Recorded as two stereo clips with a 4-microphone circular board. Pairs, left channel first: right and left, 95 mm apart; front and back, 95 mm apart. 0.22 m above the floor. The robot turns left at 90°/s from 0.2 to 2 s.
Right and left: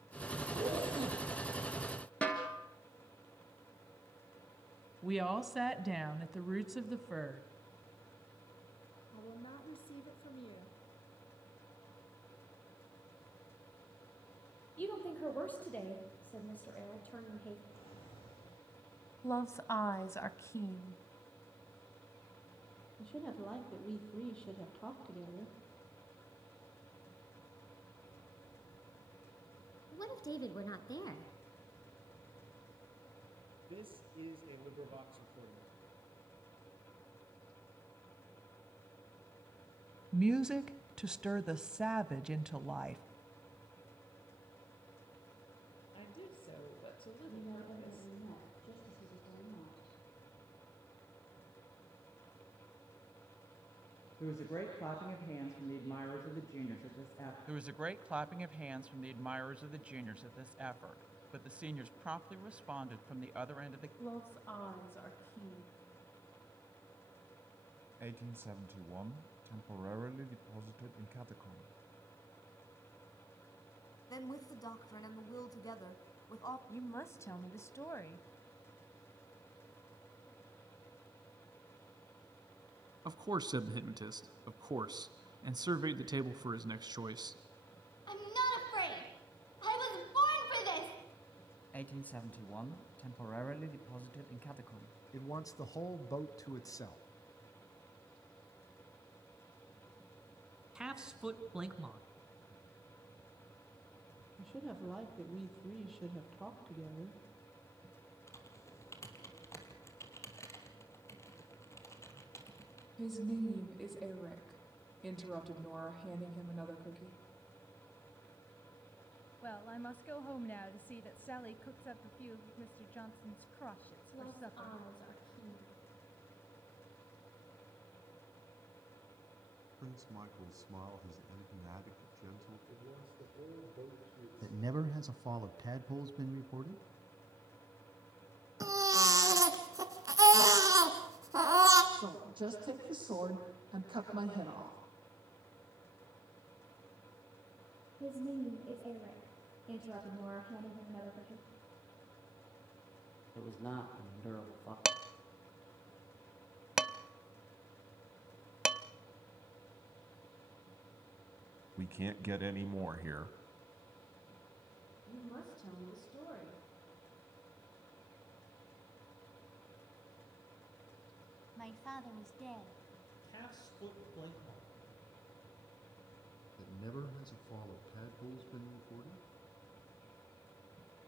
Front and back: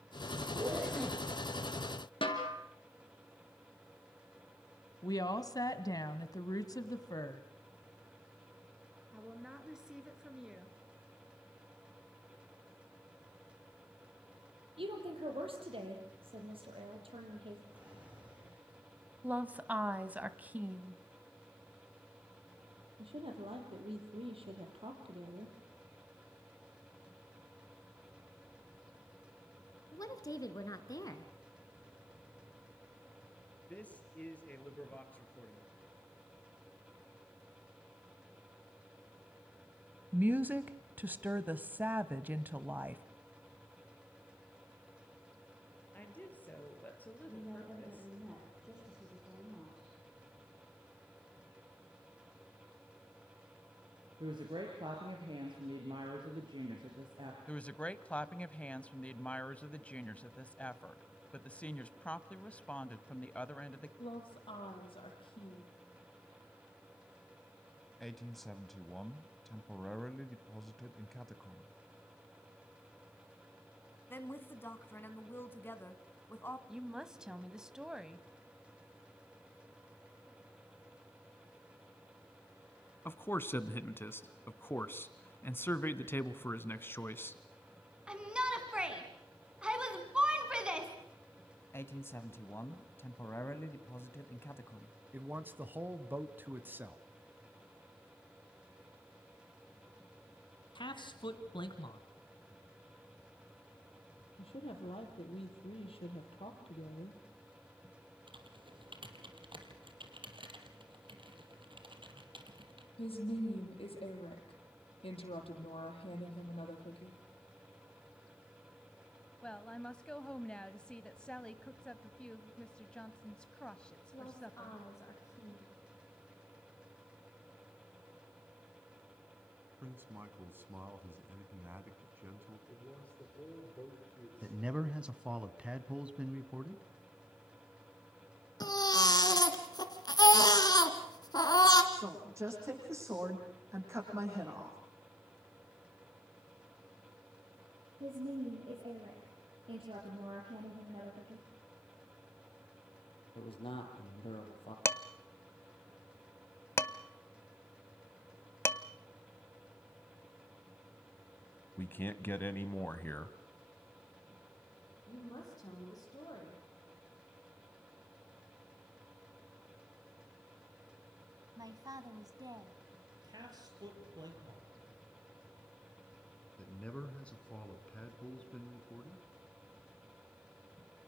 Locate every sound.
0.5 s a zipper: 130° left, 4.5 m; by 1.4 s 50° left, 4.5 m
2.2 s a snare drum: 15° right, 4.5 m
5.0 s a woman speaking: 5° left, 1.3 m
9.1 s a woman speaking: 95° right, 3 m
14.8 s a woman speaking: 165° right, 6.5 m
17.7 s a drawer: 105° right, 8.5 m
19.2 s a woman speaking: 120° right, 1.4 m
23.0 s a woman speaking: 170° right, 5.5 m
29.9 s a woman speaking: 45° right, 2.5 m
33.7 s a man speaking: 75° left, 4.5 m
40.1 s a woman speaking: 160° left, 1.0 m
45.9 s a woman speaking: 70° right, 4.5 m
47.3 s a woman speaking: 95° right, 6.5 m
54.2 s a woman speaking: 145° right, 4.5 m
57.5 s a woman speaking: 40° left, 1.0 m
64.0 s a woman speaking: 25° right, 7.5 m
68.0 s a man speaking: 85° left, 1.0 m
74.1 s a woman speaking: 60° right, 2 m
76.7 s a woman speaking: 100° right, 1.4 m
83.0 s a man speaking: 60° left, 1.6 m
88.1 s a shout: 100° right, 2.5 m
91.7 s a man speaking: 35° right, 1.7 m
95.1 s a man speaking: 120° right, 1.4 m
100.8 s a man speaking: 10° left, 2 m
104.4 s a woman speaking: straight ahead, 5.5 m
108.3 s typing on a keyboard: 150° right, 3 m
113.0 s a woman speaking: 5° right, 6.5 m
119.4 s a woman speaking: 60° right, 1.0 m
124.1 s a woman speaking: 55° right, 8 m
129.8 s a man speaking: 120° left, 2 m
132.7 s a man speaking: 80° left, 6 m
134.4 s a man speaking: 110° left, 1.3 m
138.6 s a baby crying: 40° left, 2.5 m
141.9 s a woman speaking: 120° left, 9 m
148.0 s a woman speaking: 170° left, 6.5 m
153.3 s a man speaking: 15° right, 6.5 m
154.8 s dishes clattering: 15° left, 0.8 m
161.8 s a man speaking: 50° left, 1.1 m
165.1 s a woman speaking: 50° right, 8 m
171.6 s a man speaking: 170° right, 1.9 m
173.2 s a man speaking: 135° right, 5.5 m
176.6 s a man speaking: 75° right, 2.5 m